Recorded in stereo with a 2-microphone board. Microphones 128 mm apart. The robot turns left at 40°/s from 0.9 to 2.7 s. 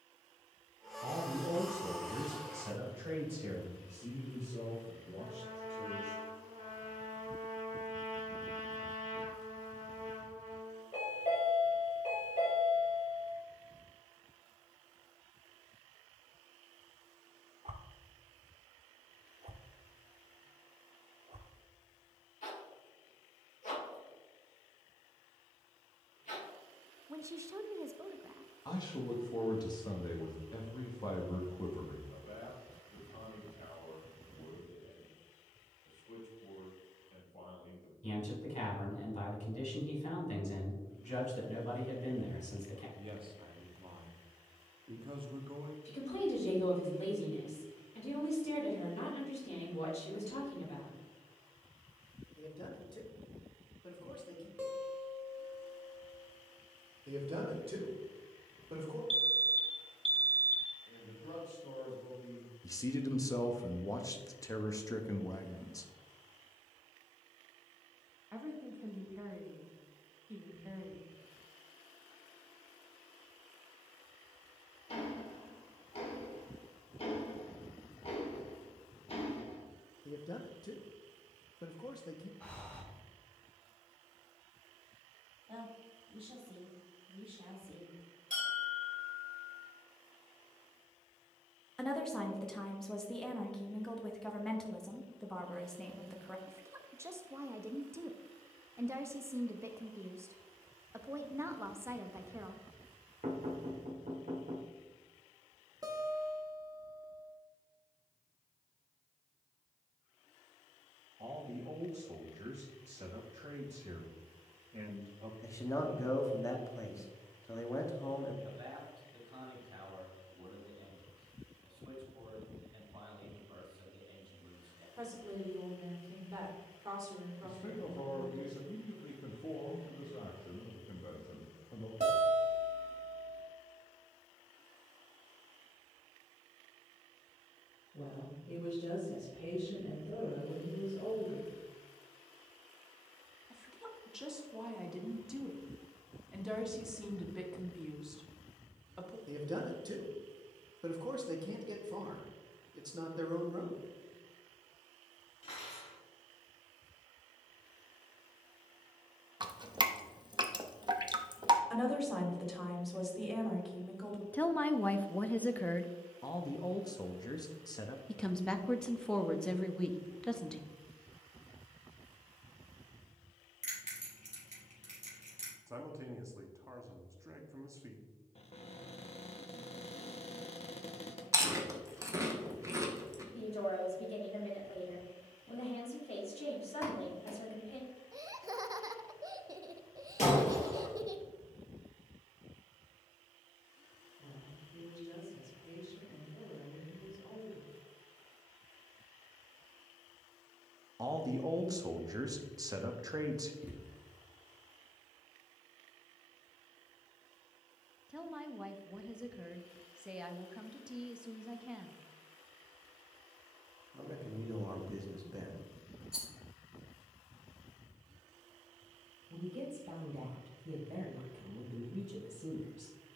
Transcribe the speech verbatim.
All the old soldiers set up trades here that seated themselves and watched the church. When she showed me his photograph, I shall look forward to Sunday with every fiber quivering. A bath, the conning tower, the wood edge, the switchboard, and finally the... He entered the cavern, and by the condition he found things in, judged that nobody had been there since the cavern. Yes, I replied. Because we're going... She complained to Jago of his laziness, and he only stared at her, not understanding what she was talking about. They have done it too. But of course they can... They have done it too. But of course... And the drugstores will be... He seated himself and watched the terror-stricken wagons. Everything can be parodied. Even parody. They have done it too. But of course they keep... Well, we shall see. We shall see. Another sign of the times was the anarchy mingled with governmentalism, the barbarous name of the corrupt. Just why I didn't do it. And Darcy seemed a bit confused. A point not lost sight of by Carol. All the old soldiers set up trades here. And up they should not go from that place. So they went home and the bath, the conning tower, were the engines, the switchboard, and finally the berths of the engine rooms. Presently the old man came back, crosser and crosser. The state authorities immediately conformed to this action of the convention. And the well, he was just as patient and thorough when he was older. I forgot just why I didn't do it. And Darcy seemed a bit confused. A they have done it too. But of course they can't get far. It's not their own road. Another sign of the times was the anarchy mingled with... Tell my wife what has occurred. All the old soldiers set up... He comes backwards and forwards every week, doesn't he? Simultaneously, Tarzan was dragged from his feet. Eudora was beginning a minute later, when the handsome face changed suddenly as her companion... All the old soldiers set up trades here. Tell my wife what has occurred. Say I will come to tea as soon as I can. I reckon you know our business better. When he gets found out, he had better not come within reach of the seniors.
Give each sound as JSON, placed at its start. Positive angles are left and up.
{"t": 1.0, "sound": "a man speaking", "azimuth_deg": -75, "distance_m": 2.5}
{"t": 3.8, "sound": "a man speaking", "side_deg": 60, "distance_m": 3.0}
{"t": 5.2, "sound": "a trumpet", "side_deg": -80, "distance_m": 2.5}
{"t": 10.9, "sound": "a chime", "side_deg": 55, "distance_m": 3.0}
{"t": 17.6, "sound": "a whoosh", "side_deg": -60, "distance_m": 0.6}
{"t": 22.4, "sound": "a zipper", "side_deg": 80, "distance_m": 2.5}
{"t": 27.1, "sound": "a woman speaking", "side_deg": -20, "distance_m": 0.5}
{"t": 28.6, "sound": "a man speaking", "side_deg": 35, "distance_m": 1.0}
{"t": 32.1, "sound": "a man speaking", "side_deg": 70, "distance_m": 3.0}
{"t": 38.0, "sound": "a man speaking", "side_deg": 70, "distance_m": 3.5}
{"t": 43.0, "sound": "a man speaking", "side_deg": -40, "distance_m": 1.2}
{"t": 45.9, "sound": "a woman speaking", "side_deg": 60, "distance_m": 3.0}
{"t": 52.4, "sound": "a man speaking", "side_deg": 35, "distance_m": 1.9}
{"t": 54.6, "sound": "a guitar", "side_deg": -15, "distance_m": 1.8}
{"t": 57.1, "sound": "a man speaking", "side_deg": -50, "distance_m": 2.5}
{"t": 59.1, "sound": "a fire alarm", "side_deg": 5, "distance_m": 1.4}
{"t": 60.9, "sound": "a man speaking", "side_deg": 75, "distance_m": 3.0}
{"t": 62.6, "sound": "a man speaking", "side_deg": 25, "distance_m": 0.7}
{"t": 68.3, "sound": "a woman speaking", "side_deg": -20, "distance_m": 1.1}
{"t": 74.9, "sound": "ticking", "side_deg": 50, "distance_m": 1.2}
{"t": 80.0, "sound": "a man speaking", "side_deg": 35, "distance_m": 0.5}
{"t": 82.4, "sound": "breathing", "side_deg": 10, "distance_m": 1.4}
{"t": 85.5, "sound": "a woman speaking", "side_deg": -45, "distance_m": 2.0}
{"t": 88.3, "sound": "a bell", "side_deg": 80, "distance_m": 3.0}
{"t": 91.8, "sound": "a woman speaking", "side_deg": 5, "distance_m": 1.0}
{"t": 96.5, "sound": "a woman speaking", "side_deg": -20, "distance_m": 0.6}
{"t": 103.2, "sound": "knocking", "side_deg": -70, "distance_m": 1.3}
{"t": 105.8, "sound": "a guitar", "side_deg": -30, "distance_m": 1.2}
{"t": 111.2, "sound": "a man speaking", "side_deg": -60, "distance_m": 2.5}
{"t": 115.4, "sound": "a man speaking", "side_deg": 25, "distance_m": 1.0}
{"t": 118.4, "sound": "a man speaking", "side_deg": -40, "distance_m": 3.0}
{"t": 125.0, "sound": "a woman speaking", "side_deg": -25, "distance_m": 2.0}
{"t": 127.4, "sound": "a man speaking", "side_deg": 40, "distance_m": 1.0}
{"t": 132.0, "sound": "a guitar", "side_deg": -70, "distance_m": 1.9}
{"t": 137.9, "sound": "a woman speaking", "side_deg": 75, "distance_m": 3.5}
{"t": 143.5, "sound": "a woman speaking", "side_deg": -5, "distance_m": 1.4}
{"t": 149.3, "sound": "a man speaking", "side_deg": -30, "distance_m": 1.3}
{"t": 155.4, "sound": "cutlery clinking", "side_deg": 55, "distance_m": 3.5}
{"t": 159.4, "sound": "dripping", "side_deg": -35, "distance_m": 0.6}
{"t": 161.7, "sound": "a woman speaking", "side_deg": 0, "distance_m": 1.8}
{"t": 164.3, "sound": "a woman speaking", "side_deg": 15, "distance_m": 0.5}
{"t": 166.2, "sound": "a man speaking", "side_deg": 30, "distance_m": 0.6}
{"t": 168.1, "sound": "a woman speaking", "side_deg": 5, "distance_m": 0.7}
{"t": 173.6, "sound": "a bell", "side_deg": -65, "distance_m": 2.0}
{"t": 175.7, "sound": "a man speaking", "side_deg": -25, "distance_m": 1.1}
{"t": 178.3, "sound": "a cupboard door", "side_deg": 55, "distance_m": 0.7}
{"t": 181.3, "sound": "chewing", "side_deg": -25, "distance_m": 1.1}
{"t": 183.3, "sound": "a woman speaking", "side_deg": 55, "distance_m": 2.0}
{"t": 186.8, "sound": "a pop", "side_deg": 20, "distance_m": 2.0}
{"t": 188.1, "sound": "laughter", "side_deg": -25, "distance_m": 0.6}
{"t": 190.2, "sound": "breaking glass", "side_deg": 65, "distance_m": 3.0}
{"t": 194.2, "sound": "a woman speaking", "side_deg": 25, "distance_m": 2.5}
{"t": 201.0, "sound": "a man speaking", "side_deg": -30, "distance_m": 0.8}
{"t": 203.6, "sound": "a thud", "side_deg": -10, "distance_m": 1.5}
{"t": 208.1, "sound": "a woman speaking", "side_deg": -5, "distance_m": 0.6}
{"t": 213.9, "sound": "a man speaking", "side_deg": -30, "distance_m": 1.2}
{"t": 216.1, "sound": "a rattle", "side_deg": -5, "distance_m": 1.6}
{"t": 219.3, "sound": "a woman speaking", "side_deg": -70, "distance_m": 3.0}